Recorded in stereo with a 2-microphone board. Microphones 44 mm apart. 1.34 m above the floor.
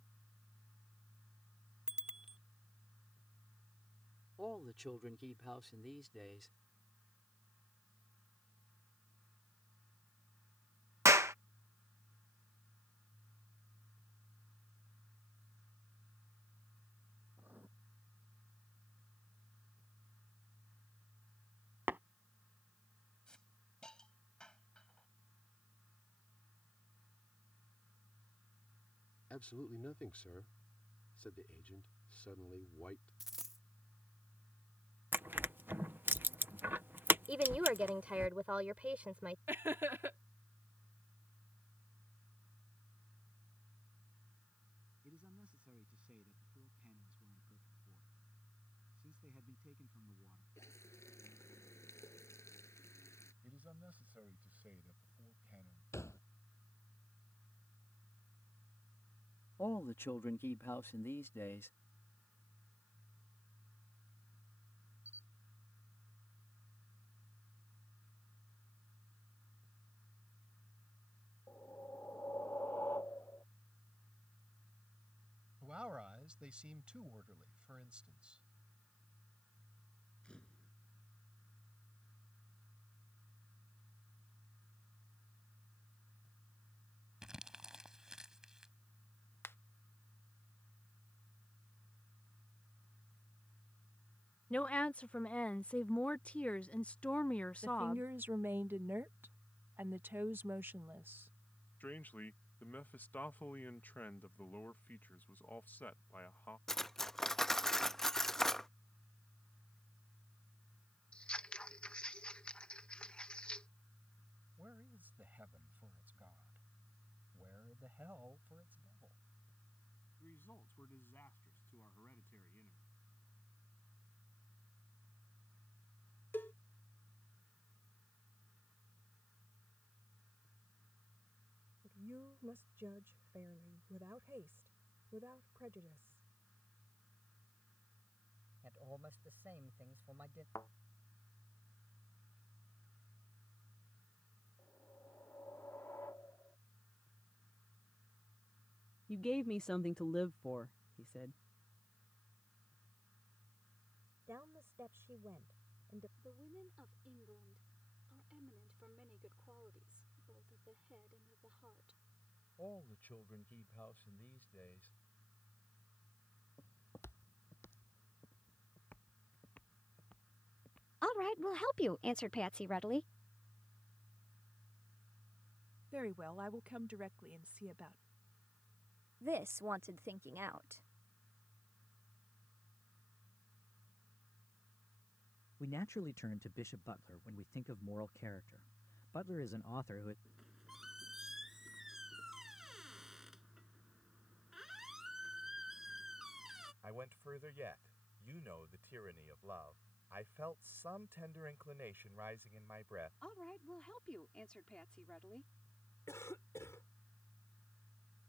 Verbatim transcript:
All the children keep house in these days. Absolutely nothing, sir, said the agent, suddenly white. Even you are getting tired with all your patients, my... It is unnecessary to say that the four cannons were in perfect order, since they had been taken from the water. It is unnecessary to say that the four cannons... All the children keep house in these days. To our eyes, they seem too orderly, for instance. No answer from Anne, save more tears and stormier sobs. The fingers remained inert, and the toes motionless. Strangely, the Mephistophelian trend of the lower features was offset by a hop. Where is the heaven for its God? Where the hell for its devil? The results were disastrous to our hereditary enemy. You must judge fairly, without haste, without prejudice. And almost the same things for my dinner. You gave me something to live for, he said. Down the steps she went, and the women of England are eminent for many good qualities, both of the head and of the heart. All the children keep house in these days. All right, we'll help you, answered Patsy readily. Very well, I will come directly and see about it. This wanted thinking out. We naturally turn to Bishop Butler when we think of moral character. Butler is an author who... I went further yet. You know the tyranny of love. I felt some tender inclination rising in my breast. All right, we'll help you, answered Patsy readily.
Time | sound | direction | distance
1.9 | a bicycle bell | 10° right (ahead or behind) | ?
4.4 | a man speaking | 5° left (ahead or behind) | ?
11.1 | a clap | 80° right | ?
17.4 | writing | 40° right (ahead or behind) | ?
21.9 | tapping | 45° right (ahead or behind) | ?
23.3 | a hiss | 15° left (ahead or behind) | ?
29.3 | a man speaking | 25° left (ahead or behind) | ?
33.2 | a dropped coin | 10° right (ahead or behind) | ?
35.1 | crushing | 45° right (ahead or behind) | ?
37.3 | a woman speaking | 25° right (ahead or behind) | ?
39.5 | laughter | 55° right (ahead or behind) | ?
45.0 | a man speaking | 25° right (ahead or behind) | ?
50.6 | a running tap | 75° left (ahead or behind) | ?
53.4 | a man speaking | 30° right (ahead or behind) | ?
55.9 | a thud | 75° left (ahead or behind) | ?
59.6 | a man speaking | 55° left (ahead or behind) | ?
65.0 | a camera shutter | 40° right (ahead or behind) | ?
71.5 | a whoosh | 55° left (ahead or behind) | ?
75.6 | a man speaking | 25° right (ahead or behind) | ?
80.2 | a camera shutter | 20° left (ahead or behind) | ?
87.2 | crumpling | 10° right (ahead or behind) | ?
89.4 | a finger snap | 50° left (ahead or behind) | ?
94.5 | a woman speaking | 25° left (ahead or behind) | ?
97.6 | a woman speaking | 45° right (ahead or behind) | ?
101.8 | a man speaking | 40° left (ahead or behind) | ?
106.7 | cutlery clinking | 5° left (ahead or behind) | ?
111.1 | scissors | 25° left (ahead or behind) | ?
114.6 | a man speaking | 40° right (ahead or behind) | ?
120.2 | a man speaking | 45° left (ahead or behind) | ?
126.3 | a cowbell | 50° left (ahead or behind) | ?
131.8 | a woman speaking | 55° right (ahead or behind) | ?
138.6 | a man speaking | 40° right (ahead or behind) | ?
140.6 | a thud | 85° left | ?
144.6 | a whoosh | 70° left (ahead or behind) | ?
149.1 | a woman speaking | 20° left (ahead or behind) | ?
154.3 | a woman speaking | 60° right (ahead or behind) | ?
156.2 | a woman speaking | 25° right (ahead or behind) | ?
162.6 | a man speaking | 40° left (ahead or behind) | ?
166.6 | footsteps | 60° left (ahead or behind) | ?
171.0 | a woman speaking | 20° left (ahead or behind) | ?
175.9 | a woman speaking | 30° right (ahead or behind) | ?
179.2 | a woman speaking | 60° right (ahead or behind) | ?
185.6 | a man speaking | 80° left | ?
190.2 | a squeak | 10° right (ahead or behind) | ?
196.8 | a man speaking | 50° right (ahead or behind) | ?
203.2 | a woman speaking | 20° left (ahead or behind) | ?
206.1 | a cough | 70° left (ahead or behind) | ?